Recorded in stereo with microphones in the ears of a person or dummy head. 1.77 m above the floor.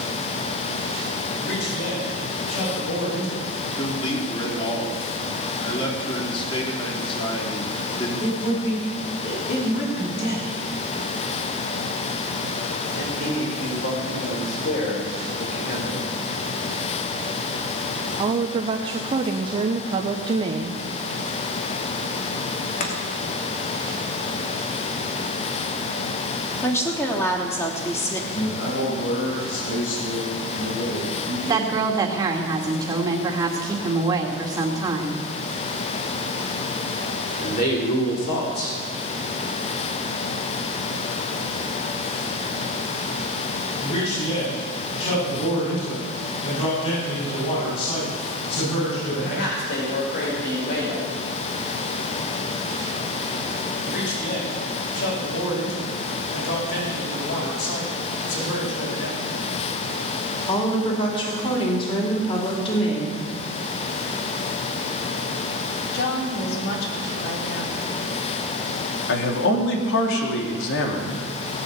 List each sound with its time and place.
1.4 s a man speaking: 90° left, 9 m
3.8 s a man speaking: 30° left (ahead or behind), 4 m
8.2 s a woman speaking: 65° left (ahead or behind), 5.5 m
12.9 s a man speaking: 65° left (ahead or behind), 5.5 m
18.2 s a woman speaking: 25° right (ahead or behind), 1.0 m
22.8 s chopping: 55° left (ahead or behind), 3 m
26.6 s a woman speaking: 15° left (ahead or behind), 3 m
28.3 s a man speaking: 60° left (ahead or behind), 8.5 m
31.5 s a woman speaking: 15° right (ahead or behind), 2.5 m
37.4 s a man speaking: 60° left (ahead or behind), 6 m
43.8 s a man speaking: 35° left (ahead or behind), 7 m
49.2 s a woman speaking: 70° left (ahead or behind), 5.5 m
53.8 s a man speaking: 75° left (ahead or behind), 8 m
60.5 s a woman speaking: 30° left (ahead or behind), 4.5 m
65.9 s a woman speaking: 65° left (ahead or behind), 4.5 m
69.1 s a man speaking: 80° left, 3 m